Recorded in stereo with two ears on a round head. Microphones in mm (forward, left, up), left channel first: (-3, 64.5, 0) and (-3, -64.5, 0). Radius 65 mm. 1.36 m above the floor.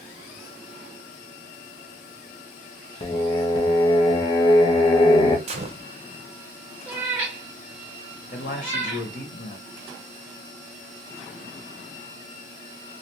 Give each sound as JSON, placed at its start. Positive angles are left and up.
{"t": 3.0, "sound": "singing", "side_deg": 30, "distance_m": 0.5}
{"t": 5.5, "sound": "a gunshot", "side_deg": -45, "distance_m": 0.6}
{"t": 6.9, "sound": "a cat meowing", "side_deg": -10, "distance_m": 0.9}
{"t": 8.3, "sound": "a man speaking", "side_deg": 70, "distance_m": 0.7}